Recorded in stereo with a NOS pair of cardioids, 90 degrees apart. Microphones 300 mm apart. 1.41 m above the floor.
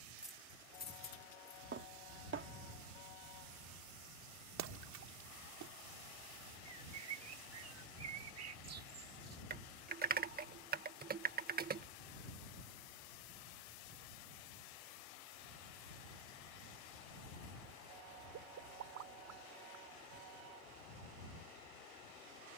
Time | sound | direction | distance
0.2 | keys jangling | 5° right | ?
1.7 | dishes clattering | 40° right | ?
4.6 | a splash | 65° right | ?
6.7 | a bird | 60° right | ?
9.5 | typing on a keyboard | 30° right | ?
18.3 | a pop | 65° right | ?